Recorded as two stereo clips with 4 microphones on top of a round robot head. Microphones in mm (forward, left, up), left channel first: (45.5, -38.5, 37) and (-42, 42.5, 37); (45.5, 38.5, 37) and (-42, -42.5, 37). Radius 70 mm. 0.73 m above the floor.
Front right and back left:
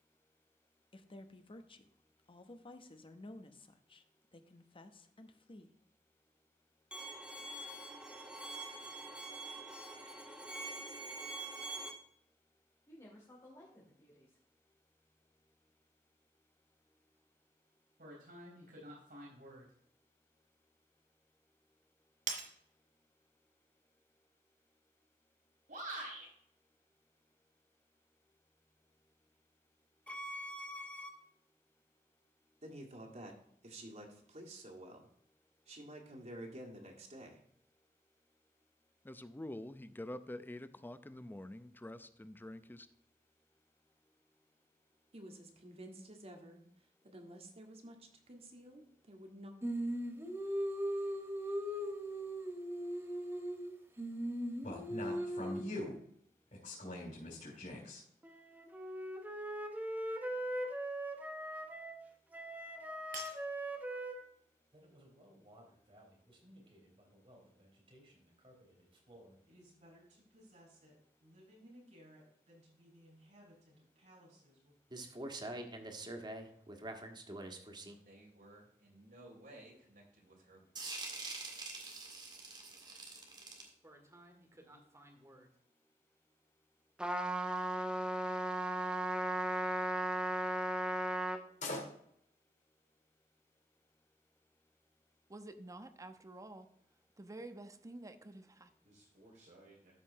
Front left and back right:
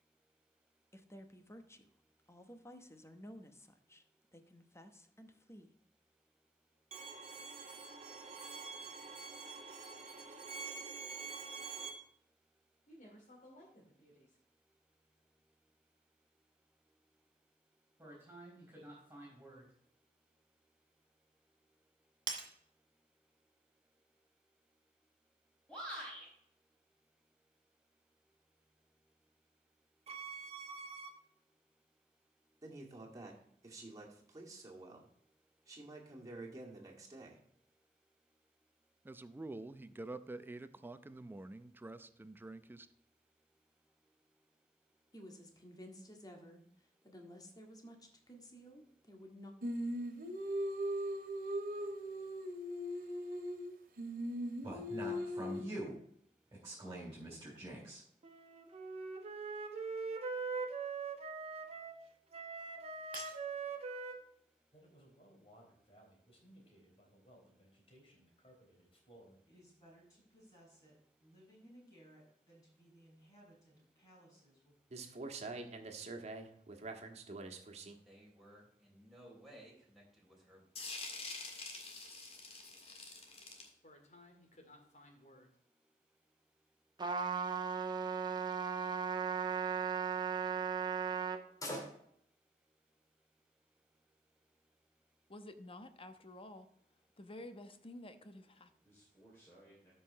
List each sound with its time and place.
0.9 s a woman speaking: 20° right, 0.9 m
6.9 s a violin: 140° right, 1.5 m
12.9 s a woman speaking: 20° left, 2 m
18.0 s a man speaking: 150° left, 4 m
22.3 s breaking glass: 165° left, 1.7 m
25.7 s a shout: 125° left, 5 m
30.1 s a violin: 120° right, 1.1 m
32.6 s a man speaking: 160° left, 2 m
39.0 s a man speaking: 90° right, 0.5 m
45.1 s a woman speaking: 100° left, 1.6 m
49.6 s singing: 150° right, 1.3 m
54.6 s a man speaking: 70° right, 3 m
58.2 s a flute: 150° right, 1.3 m
63.1 s breaking glass: 140° left, 4.5 m
64.7 s a man speaking: 90° left, 3.5 m
69.5 s a woman speaking: 105° left, 6 m
74.9 s a man speaking: 170° right, 1.4 m
78.0 s a man speaking: 135° left, 3.5 m
80.8 s frying: 80° left, 1.8 m
83.8 s a man speaking: 70° left, 2 m
87.0 s a trumpet: 145° right, 1.2 m
91.6 s a door slam: 20° right, 2 m
95.3 s a woman speaking: 80° left, 0.8 m
98.8 s a man speaking: 115° left, 3 m